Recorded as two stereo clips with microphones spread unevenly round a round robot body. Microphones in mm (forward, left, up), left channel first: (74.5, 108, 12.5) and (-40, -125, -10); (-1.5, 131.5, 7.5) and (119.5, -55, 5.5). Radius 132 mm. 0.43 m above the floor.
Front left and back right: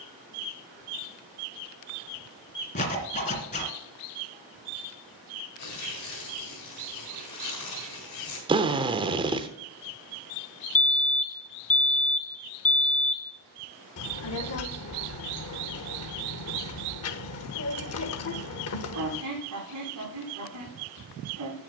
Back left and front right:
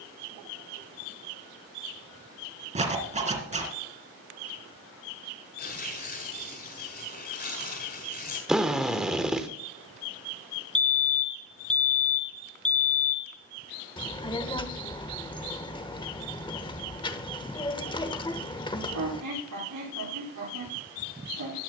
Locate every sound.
2.8 s a zipper: straight ahead, 2.5 m
5.6 s tearing paper: 80° left, 5 m
8.5 s a drill: 140° right, 0.8 m
10.8 s a fire alarm: 40° left, 1.7 m
14.0 s a child speaking: 60° left, 1.1 m
18.9 s a squeak: 85° right, 6 m